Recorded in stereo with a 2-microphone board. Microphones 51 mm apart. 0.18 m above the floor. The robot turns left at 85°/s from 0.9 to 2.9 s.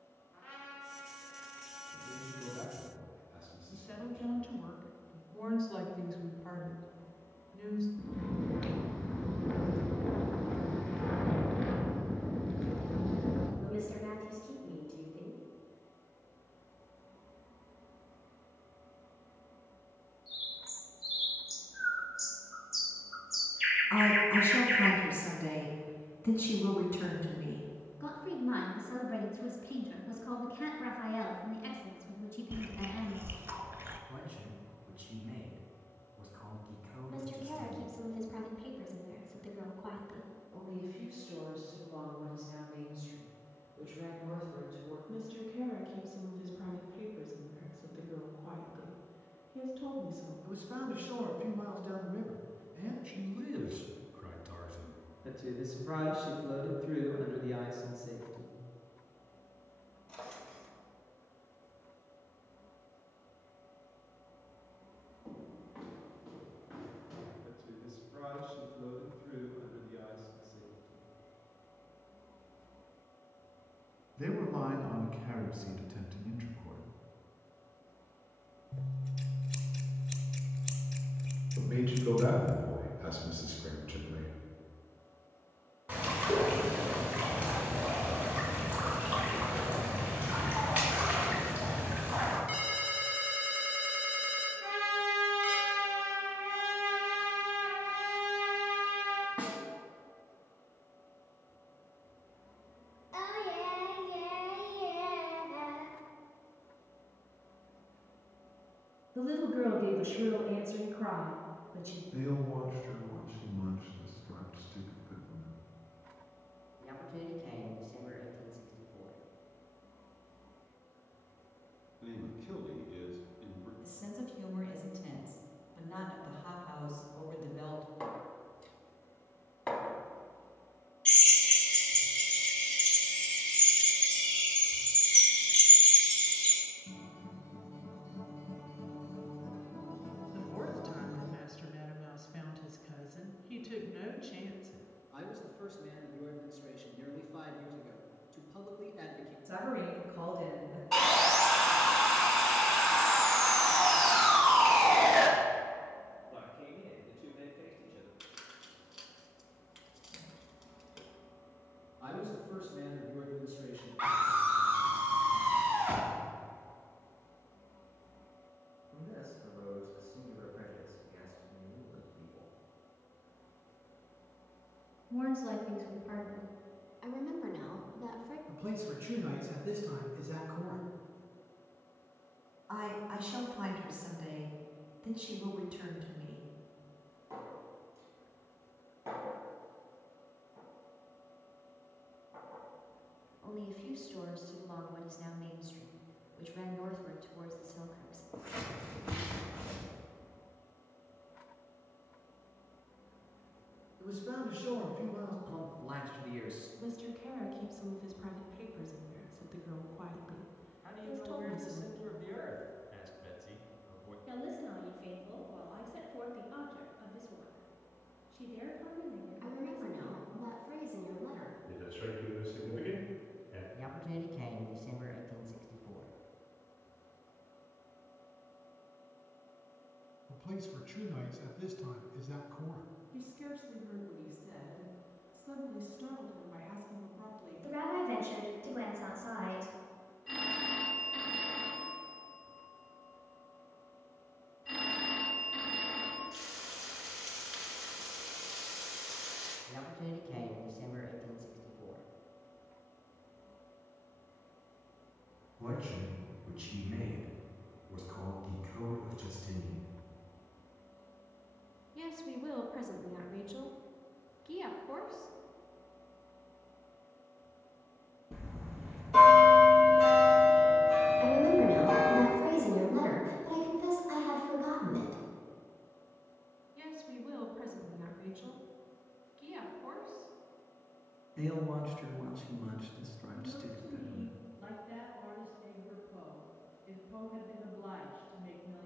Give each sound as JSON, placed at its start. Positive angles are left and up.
{"t": 0.3, "sound": "a trumpet", "azimuth_deg": 145, "distance_m": 2.0}
{"t": 1.9, "sound": "a man speaking", "azimuth_deg": 60, "distance_m": 1.4}
{"t": 3.7, "sound": "a woman speaking", "side_deg": 20, "distance_m": 1.2}
{"t": 5.3, "sound": "a woman speaking", "side_deg": 10, "distance_m": 1.0}
{"t": 8.0, "sound": "snoring", "side_deg": 15, "distance_m": 1.0}
{"t": 13.6, "sound": "a woman speaking", "side_deg": 15, "distance_m": 2.5}
{"t": 20.3, "sound": "a bird", "side_deg": -5, "distance_m": 1.0}
{"t": 23.9, "sound": "a woman speaking", "side_deg": 45, "distance_m": 1.7}
{"t": 28.0, "sound": "a woman speaking", "side_deg": 45, "distance_m": 1.5}
{"t": 32.5, "sound": "chewing", "side_deg": -50, "distance_m": 0.6}
{"t": 34.1, "sound": "a man speaking", "side_deg": -25, "distance_m": 1.6}
{"t": 37.1, "sound": "a woman speaking", "side_deg": 5, "distance_m": 1.3}
{"t": 40.5, "sound": "a woman speaking", "side_deg": -30, "distance_m": 2.0}
{"t": 45.1, "sound": "a woman speaking", "side_deg": -10, "distance_m": 2.0}
{"t": 50.4, "sound": "a man speaking", "side_deg": -35, "distance_m": 1.1}
{"t": 53.0, "sound": "a man speaking", "side_deg": -20, "distance_m": 1.0}
{"t": 55.2, "sound": "a man speaking", "side_deg": -5, "distance_m": 1.0}
{"t": 60.1, "sound": "a drawer", "side_deg": 20, "distance_m": 1.3}
{"t": 65.2, "sound": "footsteps", "side_deg": 0, "distance_m": 2.0}
{"t": 67.4, "sound": "a man speaking", "side_deg": -15, "distance_m": 2.0}
{"t": 74.2, "sound": "a man speaking", "side_deg": -20, "distance_m": 1.0}
{"t": 78.7, "sound": "scissors", "side_deg": 10, "distance_m": 0.7}
{"t": 81.5, "sound": "a man speaking", "side_deg": -30, "distance_m": 2.0}
{"t": 85.9, "sound": "a bird", "side_deg": -30, "distance_m": 1.8}
{"t": 92.5, "sound": "a ringtone", "side_deg": -20, "distance_m": 1.1}
{"t": 94.6, "sound": "a trumpet", "side_deg": -55, "distance_m": 2.0}
{"t": 99.4, "sound": "a snare drum", "side_deg": -25, "distance_m": 1.1}
{"t": 103.1, "sound": "singing", "side_deg": 60, "distance_m": 1.1}
{"t": 109.2, "sound": "a woman speaking", "side_deg": -50, "distance_m": 2.0}
{"t": 112.1, "sound": "a man speaking", "side_deg": 40, "distance_m": 2.0}
{"t": 116.8, "sound": "a man speaking", "side_deg": -5, "distance_m": 1.7}
{"t": 122.0, "sound": "a man speaking", "side_deg": 0, "distance_m": 1.3}
{"t": 123.8, "sound": "a woman speaking", "side_deg": 25, "distance_m": 1.4}
{"t": 128.0, "sound": "a clink", "side_deg": 20, "distance_m": 0.8}
{"t": 131.1, "sound": "a drill", "side_deg": 20, "distance_m": 1.2}
{"t": 136.9, "sound": "a guitar", "side_deg": 55, "distance_m": 1.1}
{"t": 140.3, "sound": "a woman speaking", "side_deg": 10, "distance_m": 1.2}
{"t": 145.1, "sound": "a man speaking", "side_deg": 5, "distance_m": 1.3}
{"t": 149.4, "sound": "a woman speaking", "side_deg": -40, "distance_m": 1.9}
{"t": 150.9, "sound": "sawing", "side_deg": 5, "distance_m": 1.1}
{"t": 156.3, "sound": "a man speaking", "side_deg": 5, "distance_m": 1.6}
{"t": 158.2, "sound": "a squeak", "side_deg": -5, "distance_m": 0.8}
{"t": 162.0, "sound": "a man speaking", "side_deg": -25, "distance_m": 1.8}
{"t": 164.0, "sound": "a scream", "side_deg": -25, "distance_m": 1.5}
{"t": 168.9, "sound": "a man speaking", "side_deg": -50, "distance_m": 1.8}
{"t": 175.1, "sound": "a woman speaking", "side_deg": 30, "distance_m": 1.8}
{"t": 177.0, "sound": "a woman speaking", "side_deg": 0, "distance_m": 1.0}
{"t": 178.5, "sound": "a man speaking", "side_deg": -45, "distance_m": 2.0}
{"t": 182.7, "sound": "a woman speaking", "side_deg": -20, "distance_m": 1.0}
{"t": 187.3, "sound": "a clink", "side_deg": -55, "distance_m": 2.5}
{"t": 193.4, "sound": "a woman speaking", "side_deg": 20, "distance_m": 1.1}
{"t": 198.3, "sound": "scissors", "side_deg": 20, "distance_m": 2.0}
{"t": 204.0, "sound": "a man speaking", "side_deg": -25, "distance_m": 1.8}
{"t": 205.5, "sound": "a man speaking", "side_deg": -20, "distance_m": 1.2}
{"t": 206.8, "sound": "a woman speaking", "side_deg": -5, "distance_m": 1.2}
{"t": 210.8, "sound": "a man speaking", "side_deg": -5, "distance_m": 1.0}
{"t": 214.3, "sound": "a woman speaking", "side_deg": -5, "distance_m": 2.0}
{"t": 219.4, "sound": "a woman speaking", "side_deg": -40, "distance_m": 2.0}
{"t": 221.7, "sound": "a man speaking", "side_deg": 10, "distance_m": 1.7}
{"t": 223.7, "sound": "a man speaking", "side_deg": 5, "distance_m": 1.2}
{"t": 230.3, "sound": "a man speaking", "side_deg": 5, "distance_m": 1.2}
{"t": 233.1, "sound": "a woman speaking", "side_deg": -30, "distance_m": 1.4}
{"t": 237.6, "sound": "a woman speaking", "side_deg": -45, "distance_m": 2.0}
{"t": 240.3, "sound": "a phone ringing", "side_deg": 0, "distance_m": 1.0}
{"t": 246.3, "sound": "frying", "side_deg": -5, "distance_m": 1.6}
{"t": 249.7, "sound": "a man speaking", "side_deg": 20, "distance_m": 1.1}
{"t": 255.6, "sound": "a man speaking", "side_deg": -15, "distance_m": 1.2}
{"t": 261.9, "sound": "a woman speaking", "side_deg": 10, "distance_m": 1.0}
{"t": 268.3, "sound": "a bell", "side_deg": 0, "distance_m": 2.0}
{"t": 271.2, "sound": "a woman speaking", "side_deg": -45, "distance_m": 2.0}
{"t": 276.8, "sound": "a woman speaking", "side_deg": -20, "distance_m": 1.1}
{"t": 281.4, "sound": "a man speaking", "side_deg": 15, "distance_m": 1.2}
{"t": 283.3, "sound": "a woman speaking", "side_deg": -30, "distance_m": 1.8}